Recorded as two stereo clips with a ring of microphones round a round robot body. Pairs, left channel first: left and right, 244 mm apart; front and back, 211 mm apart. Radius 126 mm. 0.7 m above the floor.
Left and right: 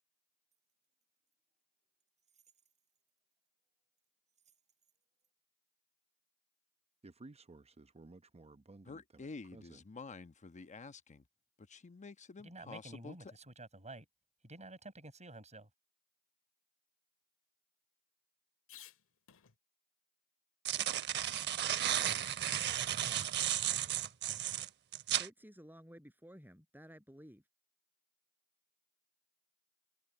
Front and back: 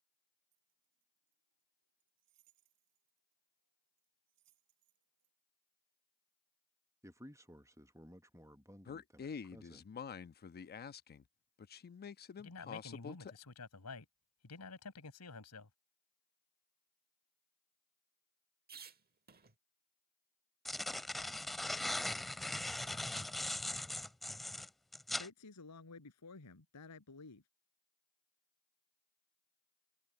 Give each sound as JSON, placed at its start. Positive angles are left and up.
{"t": 0.5, "sound": "keys jangling", "azimuth_deg": -155}
{"t": 7.0, "sound": "a man speaking", "azimuth_deg": -120}
{"t": 8.8, "sound": "a man speaking", "azimuth_deg": 35}
{"t": 12.4, "sound": "a man speaking", "azimuth_deg": -25}
{"t": 18.7, "sound": "a squeak", "azimuth_deg": 130}
{"t": 20.6, "sound": "tearing paper", "azimuth_deg": -90}
{"t": 25.2, "sound": "a woman speaking", "azimuth_deg": -5}